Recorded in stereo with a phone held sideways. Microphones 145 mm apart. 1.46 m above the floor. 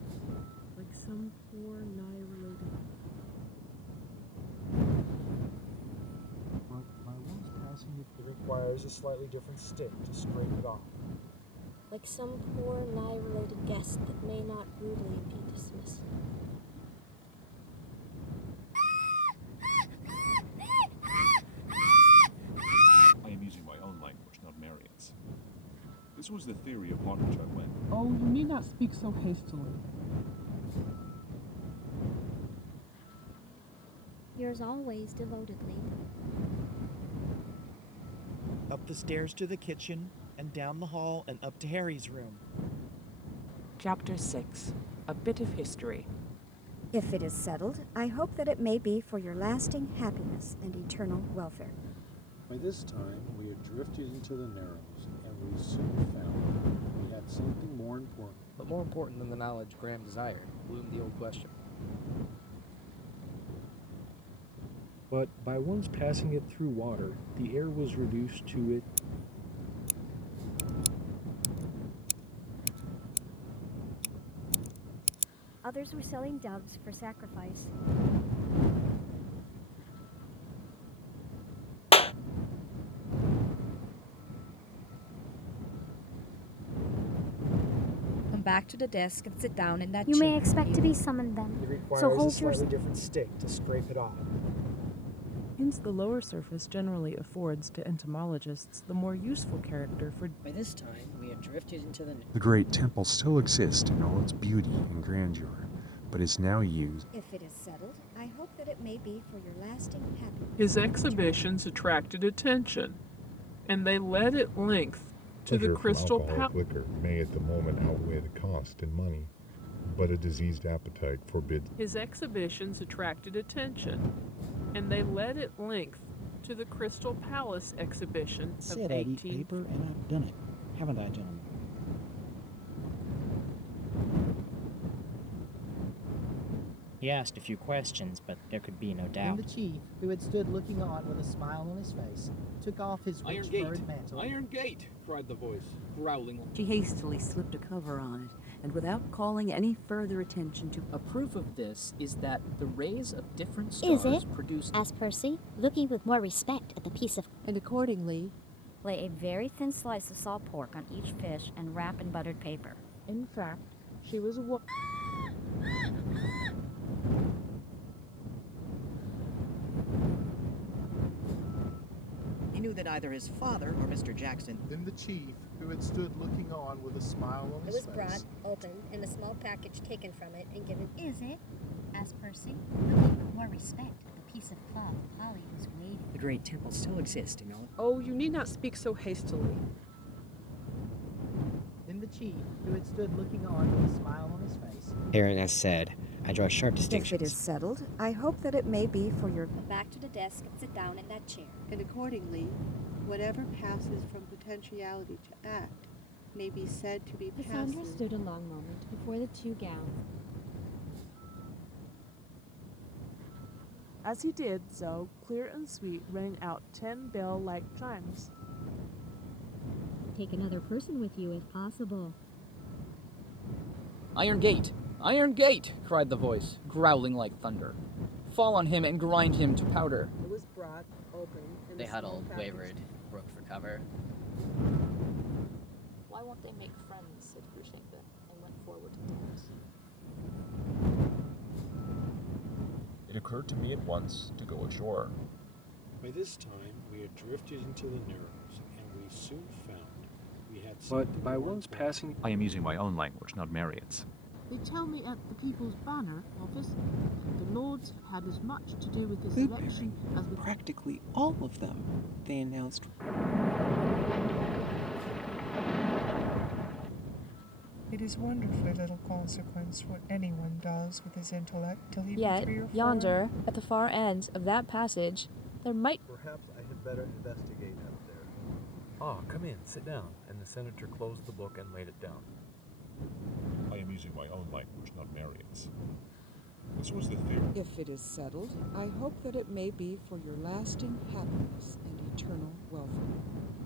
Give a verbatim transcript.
Like some poor Naya related. But by one's passing it, it requires a slightly different stick to scrape it off. Like some poor Naya related guest that may not rudely be dismissed. I am using my own language, not Marian's. This was the theory upon which I went. Oh, you need not speak so hastily. Yours always devotedly. Up the stairs to the kitchen, and down the hall, and up to Harry's room. Chapter six. A bit of history. If it is settled, I hope that it may be for your lasting happiness and eternal welfare. By this time, we had drifted into the Narrows, and we soon found we had something more important. But more important than the knowledge Graham desired, loomed the old question. But by once passing it through water, the air was reduced to it. Others were selling doves for sacrifice. Come back to the desk and sit down in that chair. You may expect to be summoned then. It requires so hold a slightly your... different stick to scrape it off. Hence the lower surface generally affords to entomologists the more useful character for... By this time, we had drifted into the... The great temple still exists in all its beauty and grandeur, but is now used... If it is settled, I hope that it may be for your lasting happiness. His exhibitions attracted attention, and they led at length to the Crystal Palace. Liquor may at the moment outweigh the cost in money, but a diseased appetite forbids... His exhibitions attracted attention, and they led at length to the Crystal Palace exhibition of Said I'd eat paper, and I've done it. Haven't I, gentlemen? He asked a few questions, but there could be no doubt. And the chief, who had stood looking on with a smile on his face, took off his rich furred mantle. Iron Gate! Cried the voice, growling. She hastily slipped a cover on it, and without calling any further attention to... A proof of this is that the rays of different stars is it? produce... asked Percy, looking with more respect at the piece of... And accordingly... Lay a very thin slice of salt pork on each fish and wrap in buttered paper. In fact, she was a woman... He knew that either his father or Mister Jackson... Then the chief, who had stood looking on with a smile on his face... It was brought, opened, and a small package taken from it and given... Is it? asked Percy, looking with more respect at the piece of cloth Polly was waving. The great temple still exists, you know. Oh, you need not speak so hastily. Then the chief, who had stood looking on with a smile on his face... Aaron has said, I draw sharp distinctions. If it is settled, I hope that it may be for your... Come back to the desk and sit down in that chair. And accordingly, whatever passes from potentiality to act may be said to be passive. Cassandra stood a long moment before the two gals. As he did so, clear and sweet rang out ten bell-like chimes. Take another person with you if possible. Iron Gate! Iron Gate! Cried the voice, growling like thunder. Fall on him and grind him to powder. It was brought, open, and they huddled, wavered, broke for cover. Why won't they make friends, said Grushenka, and went forward to Taurus. It occurred to me at once to go ashore. By this time, we had drifted into the Narrows, and we soon found we had But by once passing... I am using my own language, not Marian's. They tell me at the People's Banner office that the Lords have had as much to do with this election as with... Practically all of them, they announced. It is wonderfully little consequence what anyone does with his intellect till he Yet, be three or four. Yonder, at the far end of that passage, there might... Perhaps I had better investigate up there. Ah, come in, sit down. And the senator closed the book and laid it down. I am using my own language, not Marian's. This was the theory. If it is settled, I hope that it may be for your lasting happiness and eternal welfare.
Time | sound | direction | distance
0.8 | a woman speaking | 15° left (ahead or behind) | ?
6.7 | a man speaking | 30° right (ahead or behind) | ?
8.2 | a man speaking | 50° left (ahead or behind) | ?
11.9 | a woman speaking | 40° right (ahead or behind) | ?
18.8 | a scream | 60° right (ahead or behind) | ?
23.2 | a man speaking | 55° left (ahead or behind) | ?
27.9 | a woman speaking | 40° right (ahead or behind) | ?
34.4 | a woman speaking | 85° left | ?
38.7 | a man speaking | 60° right (ahead or behind) | ?
43.8 | a woman speaking | centre (ahead or behind) | ?
46.9 | a woman speaking | 15° right (ahead or behind) | ?
52.5 | a man speaking | 30° left (ahead or behind) | ?
58.6 | a man speaking | 40° left (ahead or behind) | ?
65.1 | a man speaking | 65° right (ahead or behind) | ?
69.0 | scissors | 45° right (ahead or behind) | ?
75.6 | a woman speaking | 10° right (ahead or behind) | ?
81.9 | a clap | 45° left (ahead or behind) | ?
88.3 | a woman speaking | 80° left | ?
90.1 | a woman speaking | 15° left (ahead or behind) | ?
91.6 | a man speaking | 75° right (ahead or behind) | ?
95.6 | a woman speaking | 15° left (ahead or behind) | ?
100.4 | a man speaking | 75° left (ahead or behind) | ?
102.3 | a man speaking | 30° right (ahead or behind) | ?
107.1 | a woman speaking | 60° left (ahead or behind) | ?
110.6 | a woman speaking | 15° left (ahead or behind) | ?
115.5 | a man speaking | 70° left (ahead or behind) | ?
121.8 | a woman speaking | 15° left (ahead or behind) | ?
128.6 | a man speaking | 45° right (ahead or behind) | ?
137.0 | a man speaking | 60° right (ahead or behind) | ?
139.2 | a man speaking | 30° right (ahead or behind) | ?
143.2 | a man speaking | 60° left (ahead or behind) | ?
146.6 | a woman speaking | 15° left (ahead or behind) | ?
150.9 | a man speaking | 30° left (ahead or behind) | ?
153.8 | a woman speaking | 35° left (ahead or behind) | ?
157.4 | a woman speaking | 35° right (ahead or behind) | ?
158.8 | a woman speaking | 10° left (ahead or behind) | ?
163.1 | a woman speaking | 25° left (ahead or behind) | ?
164.7 | a scream | 5° left (ahead or behind) | ?
172.5 | a man speaking | 80° right | ?
174.7 | a man speaking | 25° left (ahead or behind) | ?
177.7 | a woman speaking | 70° right (ahead or behind) | ?
181.0 | a woman speaking | 75° left (ahead or behind) | ?
186.1 | a man speaking | 75° right (ahead or behind) | ?
187.8 | a woman speaking | centre (ahead or behind) | ?
191.9 | a man speaking | 5° right (ahead or behind) | ?
195.1 | a man speaking | 55° left (ahead or behind) | ?
196.9 | a woman speaking | 20° right (ahead or behind) | ?
199.6 | a woman speaking | 65° right (ahead or behind) | ?
201.7 | a woman speaking | 75° left (ahead or behind) | ?
207.4 | a woman speaking | 50° left (ahead or behind) | ?
214.0 | a woman speaking | 20° right (ahead or behind) | ?
220.2 | a woman speaking | 35° left (ahead or behind) | ?
224.2 | a man speaking | 35° right (ahead or behind) | ?
230.2 | a woman speaking | 20° left (ahead or behind) | ?
231.8 | a man speaking | centre (ahead or behind) | ?
236.1 | a woman speaking | 35° right (ahead or behind) | ?
243.1 | a man speaking | 30° right (ahead or behind) | ?
246.0 | a man speaking | 70° right (ahead or behind) | ?
250.9 | a man speaking | centre (ahead or behind) | ?
252.2 | a man speaking | 5° right (ahead or behind) | ?
254.5 | a woman speaking | 30° left (ahead or behind) | ?
259.4 | a woman speaking | 55° right (ahead or behind) | ?
263.0 | a splash | 5° left (ahead or behind) | ?
267.9 | a woman speaking | 80° left | ?
272.2 | a woman speaking | 35° left (ahead or behind) | ?
276.1 | a man speaking | 20° left (ahead or behind) | ?
279.0 | a man speaking | 15° left (ahead or behind) | ?
283.7 | a man speaking | 60° right (ahead or behind) | ?
287.6 | a woman speaking | 40° right (ahead or behind) | ?